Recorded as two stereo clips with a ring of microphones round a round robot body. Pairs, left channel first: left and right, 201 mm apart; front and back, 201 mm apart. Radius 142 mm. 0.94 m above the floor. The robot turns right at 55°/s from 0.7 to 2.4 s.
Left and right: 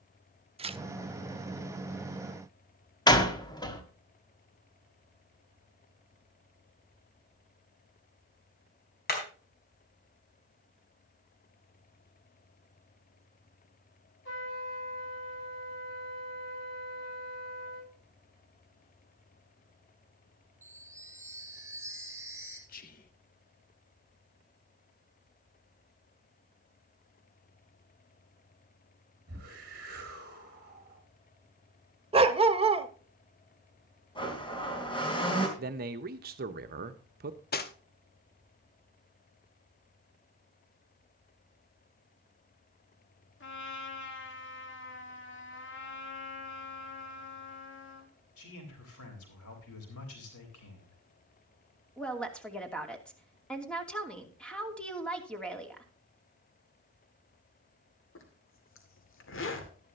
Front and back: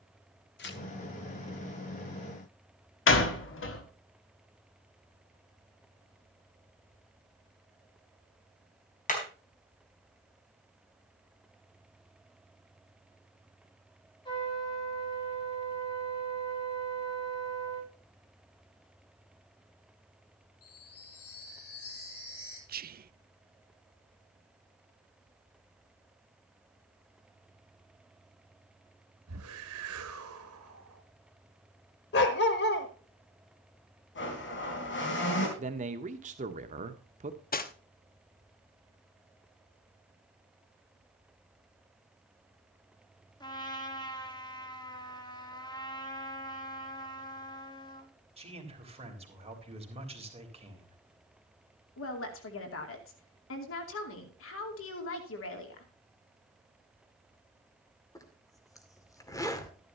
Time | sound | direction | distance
0.6 | tearing paper | 35° right | 0.7 m
3.1 | a door slam | 20° left | 1.7 m
9.1 | hammering | 50° left | 4 m
14.2 | a trumpet | 65° left | 9.5 m
20.6 | a chime | 15° right | 6.5 m
22.7 | whispering | 140° left | 0.6 m
29.3 | a whoosh | 150° right | 1.1 m
32.1 | a dog barking | 35° right | 1.0 m
34.1 | a blender | 25° left | 4 m
35.6 | a man speaking | 125° right | 0.8 m
37.5 | cutlery clinking | 45° left | 1.1 m
43.4 | a trumpet | 70° left | 2.5 m
48.4 | a man speaking | 120° left | 3.5 m
52.0 | a woman speaking | 5° left | 2.5 m
58.1 | a zipper | 75° left | 2 m